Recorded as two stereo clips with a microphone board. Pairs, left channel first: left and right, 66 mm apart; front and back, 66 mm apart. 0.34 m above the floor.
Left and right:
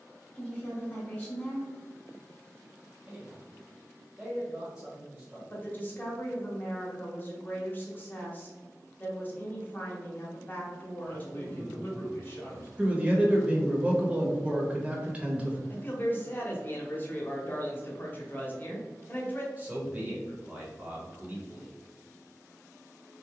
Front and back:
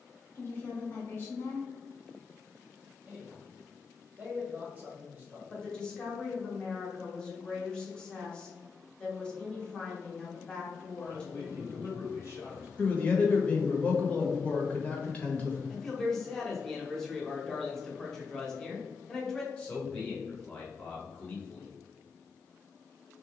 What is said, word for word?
Can you feel the vibration there? They had got something to start. But the discovery of America was a greater success than was any finding of the back door. He deliberately shot us. True, the editor, being revocable and poor, could not pretend to... I feel very sad as the anniversary of our darling's departure draws near, and I dread... So be it, replied Bob gleefully.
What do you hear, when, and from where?
0.3 s a woman speaking: 35° left, 1.4 m
3.0 s a man speaking: 145° right, 1.5 m
5.5 s a woman speaking: 65° left, 1.2 m
11.1 s a man speaking: 40° left, 1.6 m
12.8 s a man speaking: 40° right, 0.9 m
15.7 s a man speaking: 80° left, 0.9 m
19.6 s a man speaking: 55° right, 1.2 m